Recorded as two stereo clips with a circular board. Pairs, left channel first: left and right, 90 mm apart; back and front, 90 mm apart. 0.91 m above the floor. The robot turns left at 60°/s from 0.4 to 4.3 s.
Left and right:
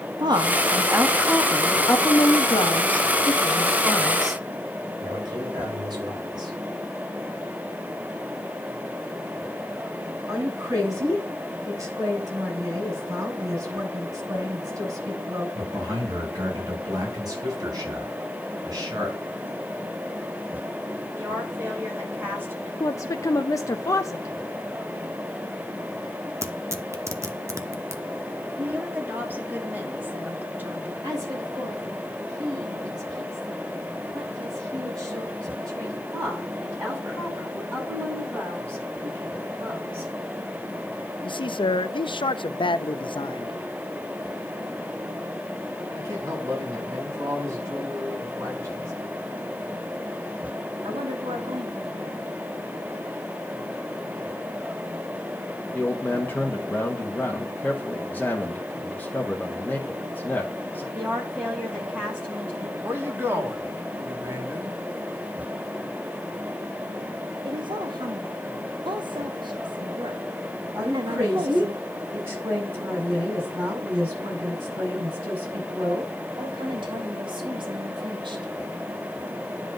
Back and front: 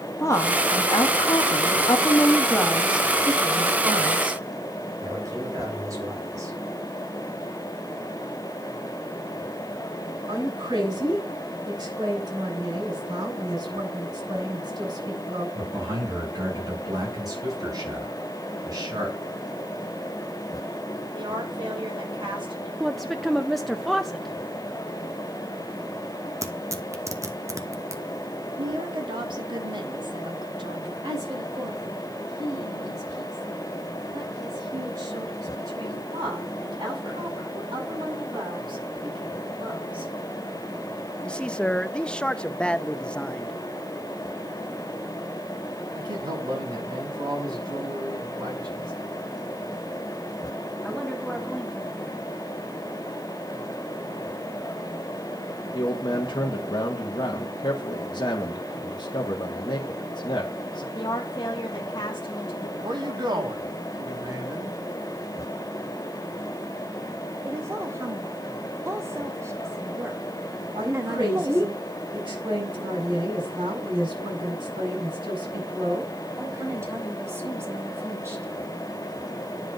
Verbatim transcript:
Bar without carving the upper many brows, thickens eyes. One clear eyes rise. Are you crazy? Exclaimed Thénardier as loudly as one can exclaim and still speak low. But behind her guarded a black and swifter shadow, a shark. The art failure that cast. What's become of Mister Fawcett? New York adopts a good many, said Uncle John. As for the fourth, he is peaceful. But his huge shoulders between ah, and out copper were up among the brows, and the bones. You see, sir, these sharks are badly designed. I can't help loving that man for all his jewelry and flashes. I wonder who I'm going for. The old man turned it round and round, carefully examined it, and discovered on the nape of its neck. The art failure that cast him into the... Where are you going, you man? It is all humbug, all selfishness and work. Are you crazy? Exclaimed Thénardier as loudly as one can exclaim and still speak low. I'll come and tell you as soon as I'm finished.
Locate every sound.
0.2 s a woman speaking: 125° right, 1.5 m; by 4.4 s straight ahead, 1.5 m
5.0 s a man speaking: 50° right, 3.5 m
10.3 s a woman speaking: 35° right, 7.5 m
15.6 s a man speaking: 45° right, 6 m
21.1 s a woman speaking: 25° right, 4.5 m
22.8 s a woman speaking: 90° left, 0.5 m
26.4 s tearing paper: 40° right, 1.0 m
28.6 s a woman speaking: 20° right, 1.9 m
31.0 s a woman speaking: 40° right, 6 m
36.1 s a woman speaking: 25° right, 7.5 m
41.2 s a man speaking: 100° left, 0.5 m
45.9 s a man speaking: 35° right, 6 m
50.8 s a woman speaking: 95° right, 2.5 m
55.7 s a man speaking: 160° left, 1.1 m
61.0 s a woman speaking: 165° right, 1.3 m
62.8 s a man speaking: 25° right, 2.5 m
67.5 s a woman speaking: 60° right, 0.9 m
70.8 s a woman speaking: 25° right, 6.5 m
76.4 s a woman speaking: 60° right, 3.5 m